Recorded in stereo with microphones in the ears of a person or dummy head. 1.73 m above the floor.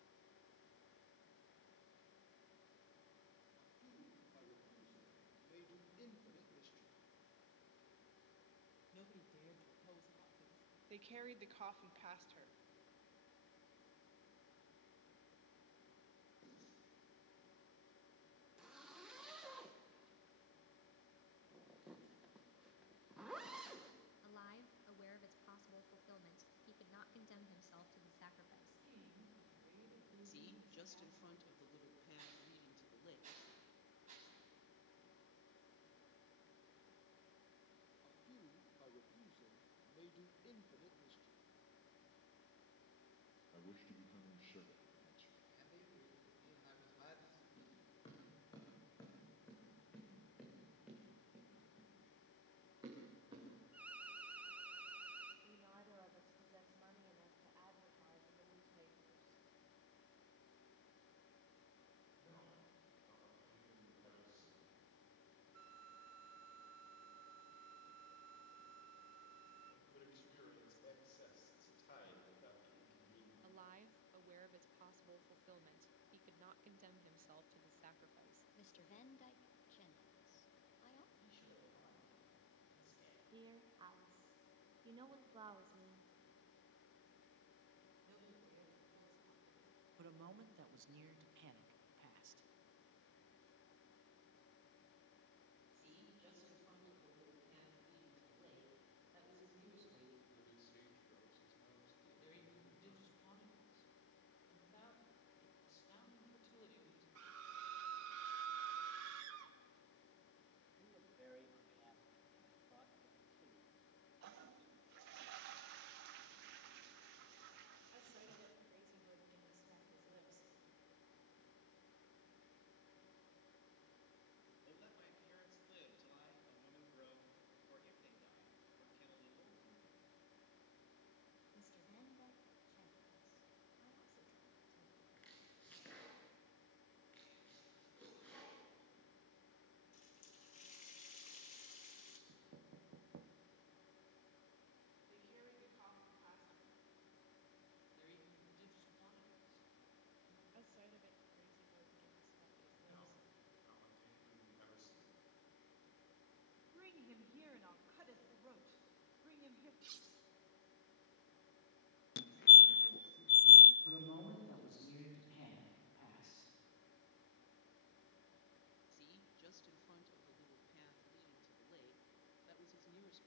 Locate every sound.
3.6 s a man speaking: 50° left (ahead or behind), 5.5 m; by 7.0 s 60° left (ahead or behind), 3 m
8.9 s a woman speaking: 40° left (ahead or behind), 2.0 m
10.9 s a woman speaking: 30° right (ahead or behind), 1.1 m
16.4 s writing: 55° left (ahead or behind), 8 m
18.6 s a zipper: 5° right (ahead or behind), 2 m
24.2 s a woman speaking: 60° left (ahead or behind), 1.0 m
28.7 s a woman speaking: 80° right, 5 m
30.2 s a woman speaking: 75° left (ahead or behind), 1.9 m
32.2 s a whoosh: 45° right (ahead or behind), 6.5 m
38.0 s a man speaking: 35° left (ahead or behind), 1.3 m
43.5 s a man speaking: 35° left (ahead or behind), 1.8 m
45.5 s a man speaking: 55° left (ahead or behind), 6 m
47.6 s footsteps: 30° left (ahead or behind), 7 m; by 53.5 s 30° right (ahead or behind), 8.5 m
53.7 s an alarm: 10° right (ahead or behind), 1.1 m
55.4 s a woman speaking: 10° right (ahead or behind), 2.5 m
62.2 s a man speaking: 10° left (ahead or behind), 7.5 m
65.5 s a flute: 80° right, 0.8 m
69.7 s a man speaking: 60° left (ahead or behind), 7.5 m
73.4 s a woman speaking: 45° right (ahead or behind), 0.8 m
78.5 s a woman speaking: 45° left (ahead or behind), 0.9 m
81.2 s a man speaking: 60° left (ahead or behind), 8 m
83.3 s a woman speaking: 30° right (ahead or behind), 1.6 m
88.0 s a woman speaking: 80° right, 6.5 m
90.0 s a man speaking: 70° right (ahead or behind), 1.4 m
95.7 s a woman speaking: 15° right (ahead or behind), 9 m
100.3 s a man speaking: 55° left (ahead or behind), 5 m
102.2 s a man speaking: 40° left (ahead or behind), 5.5 m
107.2 s a scream: 85° right, 1.9 m
110.8 s a man speaking: 5° left (ahead or behind), 3 m
114.2 s a toilet flushing: 60° right (ahead or behind), 1.0 m
117.9 s a woman speaking: 60° right (ahead or behind), 5 m
124.6 s a man speaking: 60° left (ahead or behind), 4 m
131.5 s a woman speaking: 45° left (ahead or behind), 2.5 m
135.2 s chopping: 5° left (ahead or behind), 6.5 m
139.9 s a running tap: 35° left (ahead or behind), 2 m
142.3 s knocking: 60° right (ahead or behind), 0.7 m
145.1 s a woman speaking: 35° right (ahead or behind), 7 m
148.0 s a man speaking: 80° left, 4.5 m
150.5 s a woman speaking: 45° right (ahead or behind), 1.7 m
152.8 s a man speaking: 80° left, 6.5 m
156.7 s a woman speaking: 15° right (ahead or behind), 3 m
159.8 s cutlery clinking: 45° right (ahead or behind), 2.5 m
162.2 s a fire alarm: 55° left (ahead or behind), 1.0 m
163.8 s a man speaking: 80° left, 4.5 m
168.9 s a woman speaking: 65° left (ahead or behind), 1.4 m